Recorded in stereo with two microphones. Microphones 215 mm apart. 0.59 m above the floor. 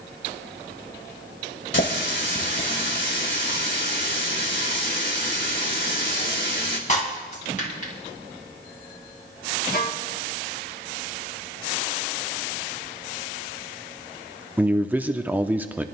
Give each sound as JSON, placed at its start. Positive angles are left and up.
{"t": 1.7, "sound": "a running tap", "side_deg": 65, "distance_m": 2.0}
{"t": 6.9, "sound": "breaking glass", "side_deg": 35, "distance_m": 3.0}
{"t": 9.7, "sound": "a violin", "side_deg": 45, "distance_m": 1.2}
{"t": 14.6, "sound": "a man speaking", "side_deg": -10, "distance_m": 0.7}